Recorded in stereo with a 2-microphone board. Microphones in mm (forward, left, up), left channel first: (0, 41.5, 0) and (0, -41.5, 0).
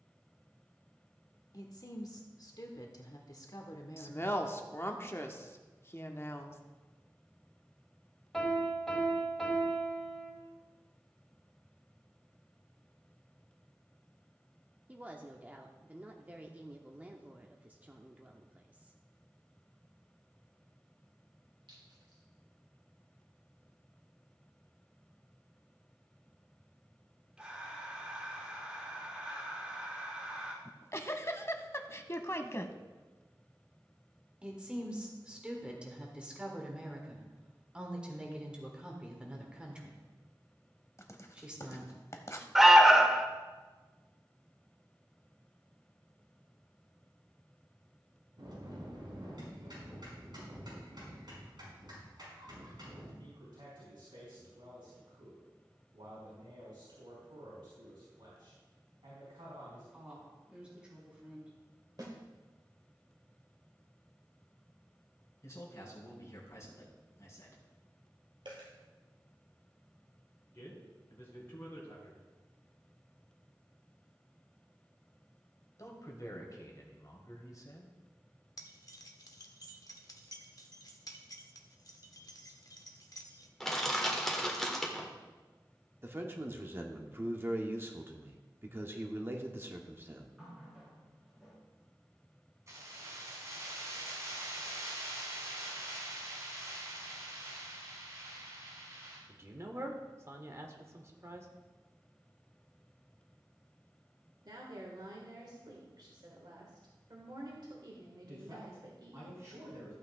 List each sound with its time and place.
1.5 s a woman speaking: 50° left (ahead or behind), 1.0 m
4.0 s a woman speaking: 30° left (ahead or behind), 0.9 m
8.3 s a piano: 5° left (ahead or behind), 3 m
14.9 s a woman speaking: 20° right (ahead or behind), 0.8 m
21.7 s a clink: 70° right (ahead or behind), 5.5 m
27.4 s breathing: 15° right (ahead or behind), 1.7 m
30.6 s a giggle: 35° left (ahead or behind), 0.7 m
34.4 s a woman speaking: 15° right (ahead or behind), 1.7 m
41.0 s writing: 35° left (ahead or behind), 0.9 m
42.5 s an alarm: 5° right (ahead or behind), 0.8 m
48.4 s a bell: 60° right (ahead or behind), 5 m
53.2 s a man speaking: 75° right (ahead or behind), 4.5 m
59.9 s a woman speaking: 15° right (ahead or behind), 5 m
62.0 s a snare drum: 50° right (ahead or behind), 2 m
65.4 s a man speaking: 35° left (ahead or behind), 3.5 m
68.5 s a dropped coin: 70° right (ahead or behind), 2.5 m
70.5 s a man speaking: 30° left (ahead or behind), 3.5 m
75.8 s a man speaking: 45° left (ahead or behind), 2 m
78.6 s keys jangling: 50° left (ahead or behind), 1.0 m
83.6 s crushing: 5° left (ahead or behind), 1.5 m
86.0 s a man speaking: 25° right (ahead or behind), 1.1 m
90.4 s a running tap: 5° right (ahead or behind), 4 m
92.7 s keys jangling: 40° right (ahead or behind), 3.5 m
99.3 s a man speaking: 35° right (ahead or behind), 1.4 m
104.5 s a woman speaking: 60° right (ahead or behind), 1.8 m
108.3 s a man speaking: 35° right (ahead or behind), 4 m